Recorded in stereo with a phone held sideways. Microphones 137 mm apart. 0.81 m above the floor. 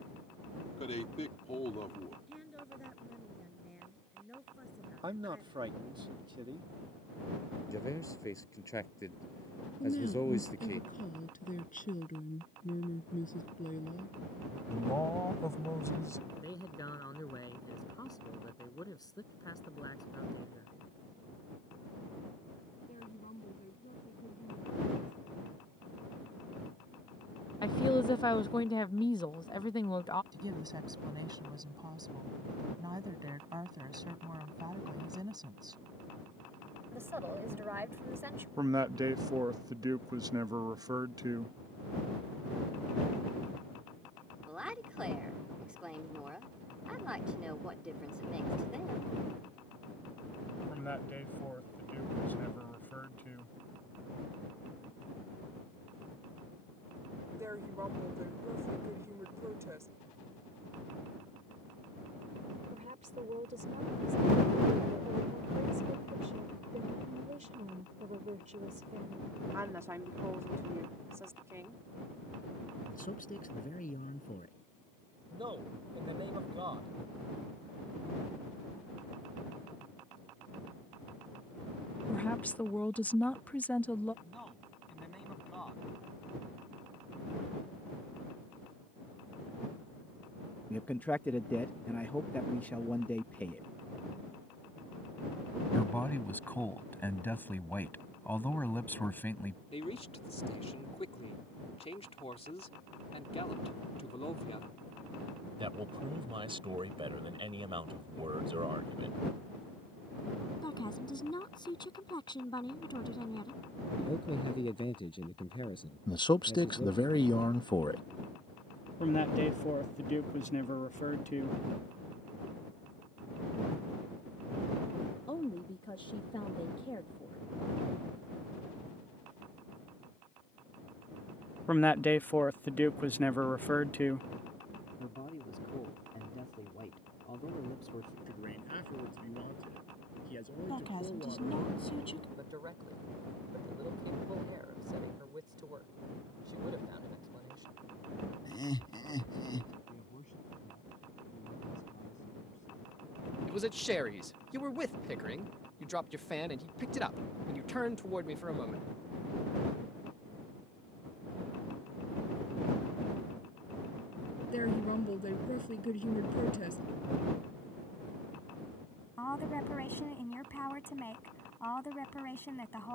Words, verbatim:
Cut a thick pole of wood. Hand over that money, young man, and no fuss about it. I'm not frightened, Kitty. Javert's face contracted, as was always the case. Father to their children, murmured Missus Blaylock. The law of Moses. They had gone on their way, and it's possible that they would have slipped past the blacks without doing that. I feel as if I was going to have measles. Everything looked off. To give this explanation was impossible. Neither dared Arthur assert more emphatically his innocence. The subtle is derived from the sensual. From that day forth, the Duke was never referred to. Well, I declare, exclaimed Nora. I'd like to know what difference it makes to them. From that day forth, the Duke was never referred to. There he rumbled a roughly good-humored protest. Perhaps the world does not understand the more graceful picture than the English home of a virtuous family. And that I'm beholden to you, says the king. Soapstick's the very yarn for it. No, in the name of God. Perhaps the world does not present a lo- No, in the name of God. We have contracted a debt, and I hope that we shall one day pay it. Her body was cold and deathly white, although her lips were faintly... They reached the station quickly, changed horses, and galloped to Volovia. That will prove my story better than any amount of words or argument. Sarcasm does not suit your complexion, Bunny, retorted Henrietta. Oak may have the advantage in the comparison. The Soapstick's the very yarn for it. From that day forth, the Duke was never referred to. Only because she found they cared for her. From that day forth, the Duke was never referred to. Her body was cold and deathly white, although her lips were... Could reign afterwards be wanted. He has only Sarcasm does not suit you. But directly, with the little capable air of setting her wits to work, she would have found an explanation. It was at Sherry's. You were with Pickering. You dropped your fan and he picked it up, and you turned toward me for a moment. There he rumbled a roughly good-humored protest. All the reparation in your power to make, all the reparation that the whole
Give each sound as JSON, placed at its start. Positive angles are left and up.
{"t": 0.8, "sound": "a man speaking", "side_deg": 50}
{"t": 2.3, "sound": "a woman speaking", "side_deg": 0}
{"t": 5.0, "sound": "a man speaking", "side_deg": -35}
{"t": 7.7, "sound": "a man speaking", "side_deg": 25}
{"t": 9.8, "sound": "a woman speaking", "side_deg": 75}
{"t": 14.7, "sound": "a man speaking", "side_deg": 20}
{"t": 16.3, "sound": "a man speaking", "side_deg": 25}
{"t": 22.9, "sound": "a woman speaking", "side_deg": 70}
{"t": 27.6, "sound": "a woman speaking", "side_deg": 35}
{"t": 30.3, "sound": "a woman speaking", "side_deg": -30}
{"t": 36.9, "sound": "a woman speaking", "side_deg": -15}
{"t": 38.6, "sound": "a man speaking", "side_deg": -30}
{"t": 44.5, "sound": "a woman speaking", "side_deg": -10}
{"t": 50.7, "sound": "a man speaking", "side_deg": 15}
{"t": 57.4, "sound": "a woman speaking", "side_deg": -20}
{"t": 62.7, "sound": "a woman speaking", "side_deg": -65}
{"t": 69.5, "sound": "a woman speaking", "side_deg": -20}
{"t": 72.9, "sound": "a man speaking", "side_deg": 85}
{"t": 75.3, "sound": "a man speaking", "side_deg": -40}
{"t": 82.1, "sound": "a woman speaking", "side_deg": 10}
{"t": 84.2, "sound": "a man speaking", "side_deg": 5}
{"t": 90.7, "sound": "a man speaking", "side_deg": 10}
{"t": 95.7, "sound": "a man speaking", "side_deg": 15}
{"t": 99.7, "sound": "a man speaking", "side_deg": 45}
{"t": 105.6, "sound": "a man speaking", "side_deg": -40}
{"t": 110.6, "sound": "a woman speaking", "side_deg": 35}
{"t": 114.0, "sound": "a man speaking", "side_deg": 40}
{"t": 116.1, "sound": "a man speaking", "side_deg": 35}
{"t": 119.0, "sound": "a man speaking", "side_deg": 60}
{"t": 125.3, "sound": "a woman speaking", "side_deg": 35}
{"t": 131.7, "sound": "a man speaking", "side_deg": 15}
{"t": 135.0, "sound": "a man speaking", "side_deg": 55}
{"t": 138.3, "sound": "a man speaking", "side_deg": 85}
{"t": 140.7, "sound": "a woman speaking", "side_deg": 40}
{"t": 142.4, "sound": "a man speaking", "side_deg": -30}
{"t": 148.4, "sound": "laughter", "side_deg": 30}
{"t": 149.9, "sound": "a man speaking", "side_deg": 65}
{"t": 153.5, "sound": "a man speaking", "side_deg": 0}
{"t": 164.5, "sound": "a woman speaking", "side_deg": 75}
{"t": 169.2, "sound": "a woman speaking", "side_deg": 15}